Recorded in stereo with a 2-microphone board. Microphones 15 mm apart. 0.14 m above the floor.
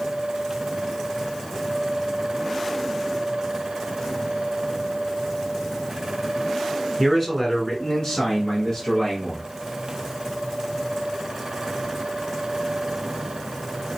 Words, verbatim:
Here is a letter written and signed by Mister Langmore.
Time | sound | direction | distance
7.0 | a man speaking | 5° left (ahead or behind) | 1.3 m